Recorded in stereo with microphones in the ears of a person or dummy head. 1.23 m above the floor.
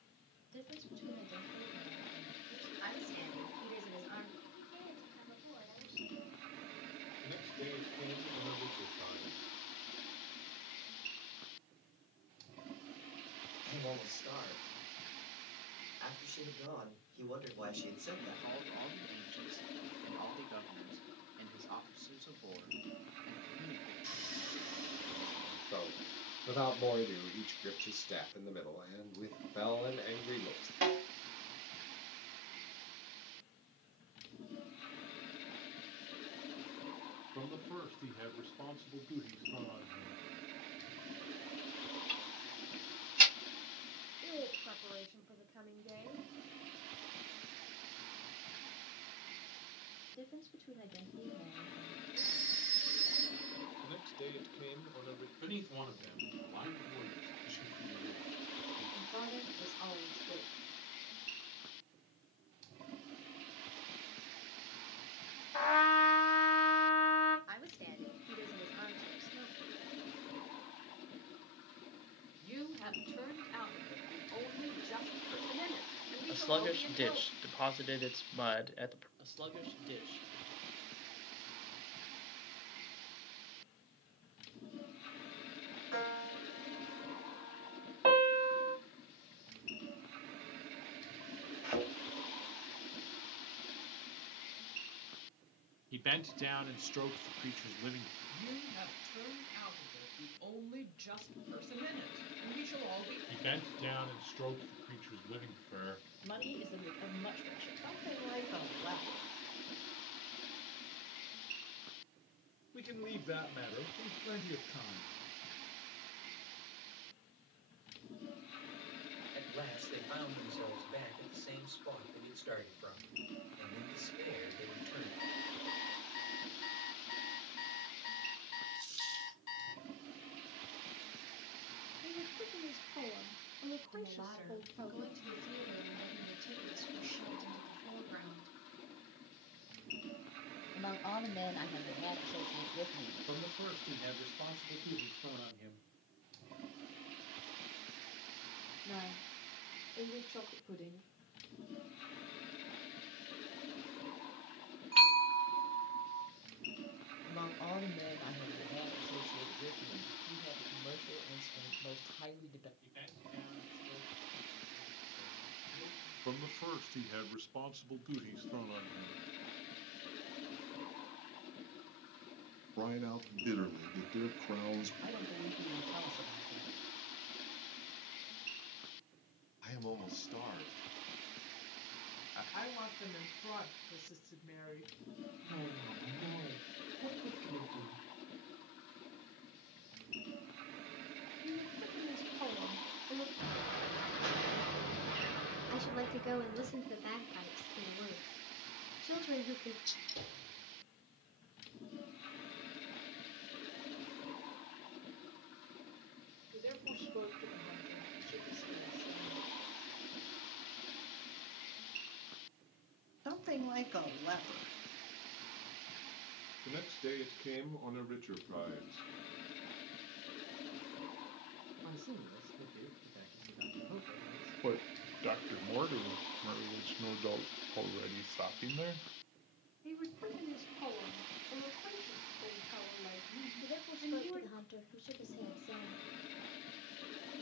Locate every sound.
0.5 s a woman speaking: 80° right, 2 m
2.8 s a woman speaking: 85° right, 2 m
4.4 s a woman speaking: 40° right (ahead or behind), 3 m
7.2 s a man speaking: 40° right (ahead or behind), 4 m
13.6 s a man speaking: 70° right (ahead or behind), 3 m
18.2 s a man speaking: 65° right (ahead or behind), 1.1 m
24.0 s sawing: 40° right (ahead or behind), 1.4 m
25.7 s a man speaking: 15° left (ahead or behind), 1.3 m
30.8 s a snare drum: 55° right (ahead or behind), 2.5 m
37.4 s a man speaking: 5° right (ahead or behind), 1.1 m
42.1 s ticking: 80° right, 3 m
44.2 s a woman speaking: 10° right (ahead or behind), 0.7 m
50.1 s a woman speaking: 10° left (ahead or behind), 0.8 m
52.2 s a phone ringing: 80° right, 1.8 m
53.8 s a man speaking: 20° left (ahead or behind), 0.5 m
55.4 s a man speaking: 35° right (ahead or behind), 3.5 m
58.9 s a woman speaking: 20° left (ahead or behind), 1.3 m
65.5 s a trumpet: 35° left (ahead or behind), 1.0 m
67.5 s a woman speaking: 20° right (ahead or behind), 0.6 m
72.4 s a woman speaking: 5° left (ahead or behind), 1.3 m
76.3 s a man speaking: 5° left (ahead or behind), 0.6 m
79.2 s a man speaking: 35° right (ahead or behind), 0.8 m
85.9 s a piano: 75° right (ahead or behind), 3 m
88.0 s a piano: 35° right (ahead or behind), 1.1 m
91.6 s a thud: 10° right (ahead or behind), 2.5 m
95.9 s a man speaking: 80° right, 0.6 m
98.3 s a woman speaking: 55° right (ahead or behind), 1.1 m
103.3 s a man speaking: 30° left (ahead or behind), 0.9 m
106.2 s a woman speaking: 40° left (ahead or behind), 0.7 m
107.8 s a woman speaking: 5° left (ahead or behind), 1.6 m
112.7 s a man speaking: 35° left (ahead or behind), 0.5 m
119.3 s a man speaking: 40° right (ahead or behind), 4 m
125.2 s an alarm clock: 50° left (ahead or behind), 0.8 m
128.8 s a dropped coin: 60° right (ahead or behind), 1.7 m
132.0 s a woman speaking: 20° right (ahead or behind), 0.7 m
133.9 s a woman speaking: 85° right, 2.5 m
140.8 s a woman speaking: 15° left (ahead or behind), 0.7 m
143.3 s a man speaking: 45° right (ahead or behind), 1.1 m
148.8 s a woman speaking: 5° left (ahead or behind), 1.0 m
154.9 s a bell: 30° right (ahead or behind), 1.0 m
157.3 s a woman speaking: 30° left (ahead or behind), 0.9 m
162.8 s a man speaking: 25° right (ahead or behind), 3 m
166.2 s a man speaking: 85° right, 0.6 m
172.8 s a man speaking: 70° right (ahead or behind), 0.6 m
175.0 s a man speaking: 30° right (ahead or behind), 1.5 m
179.6 s a man speaking: 65° left (ahead or behind), 0.7 m
182.5 s a woman speaking: 25° left (ahead or behind), 1.7 m
185.4 s a woman speaking: 55° right (ahead or behind), 2.5 m
191.4 s a woman speaking: 30° right (ahead or behind), 0.8 m
193.4 s an explosion: 70° right (ahead or behind), 2.5 m
195.7 s a woman speaking: 60° right (ahead or behind), 2.0 m
199.8 s a gunshot: 40° right (ahead or behind), 4 m
206.5 s a woman speaking: 45° right (ahead or behind), 4 m
213.2 s a woman speaking: 70° right (ahead or behind), 0.9 m
216.7 s a man speaking: 60° right (ahead or behind), 1.2 m
221.8 s a man speaking: 75° right (ahead or behind), 0.7 m
224.6 s a man speaking: 30° right (ahead or behind), 0.5 m
229.8 s a woman speaking: centre (ahead or behind), 1.4 m
233.6 s a woman speaking: 55° left (ahead or behind), 0.5 m